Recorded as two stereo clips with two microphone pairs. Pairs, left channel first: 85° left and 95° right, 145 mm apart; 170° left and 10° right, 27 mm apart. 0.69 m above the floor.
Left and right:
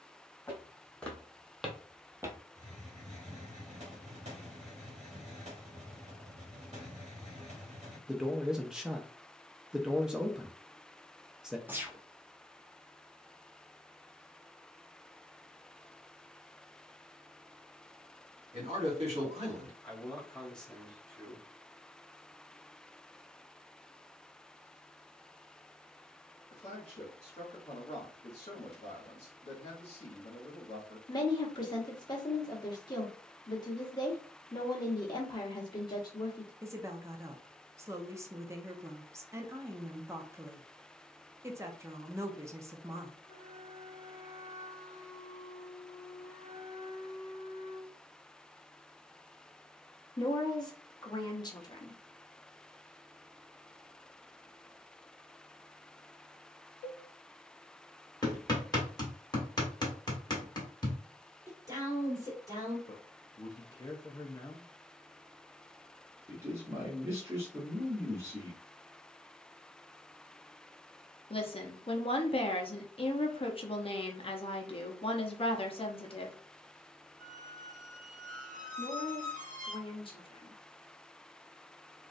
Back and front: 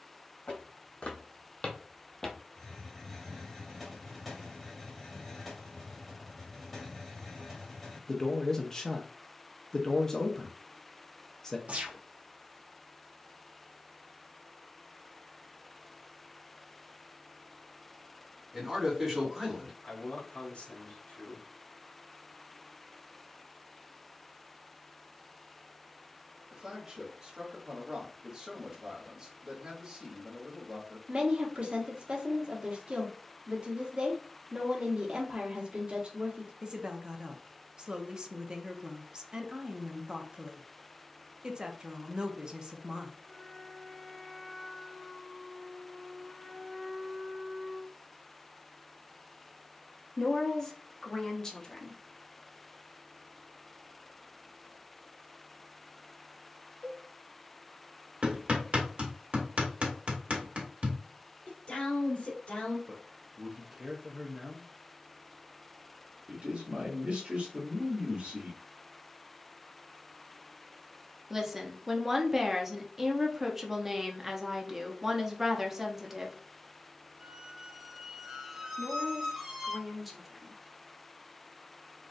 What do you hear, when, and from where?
0.5 s footsteps: 160° left, 1.4 m; by 2.4 s 120° right, 0.7 m
2.5 s a hiss: 110° right, 1.6 m
8.1 s a man speaking: 170° right, 0.5 m
11.7 s a gunshot: 20° right, 0.8 m
18.5 s a man speaking: 85° right, 1.6 m
19.8 s a man speaking: 170° left, 1.5 m
26.5 s a man speaking: 55° left, 1.3 m
31.1 s a woman speaking: 30° left, 1.1 m
36.6 s a woman speaking: 40° right, 0.6 m
43.3 s a flute: 80° left, 1.0 m
50.2 s a woman speaking: 120° left, 0.7 m
56.8 s a cowbell: 150° right, 2.0 m
58.2 s hammering: 25° left, 1.2 m
61.5 s a woman speaking: 155° right, 2 m
62.9 s a man speaking: 45° left, 0.5 m
66.3 s a man speaking: 25° right, 1.3 m
71.3 s a woman speaking: 65° left, 0.7 m
77.2 s a squeak: 90° right, 1.2 m
78.8 s a woman speaking: 75° left, 0.9 m